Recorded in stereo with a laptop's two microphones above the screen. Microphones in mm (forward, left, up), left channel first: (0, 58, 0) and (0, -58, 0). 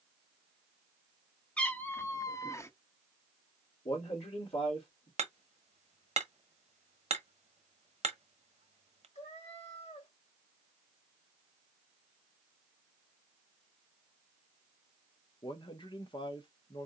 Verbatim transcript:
one hundred five. one hundred five north.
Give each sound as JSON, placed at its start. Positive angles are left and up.
{"t": 1.6, "sound": "a cat meowing", "side_deg": 10, "distance_m": 0.8}
{"t": 3.9, "sound": "a man speaking", "side_deg": 75, "distance_m": 2.5}
{"t": 5.2, "sound": "hammering", "side_deg": -70, "distance_m": 0.7}
{"t": 9.2, "sound": "a cat meowing", "side_deg": 75, "distance_m": 2.0}
{"t": 15.4, "sound": "a man speaking", "side_deg": 45, "distance_m": 0.7}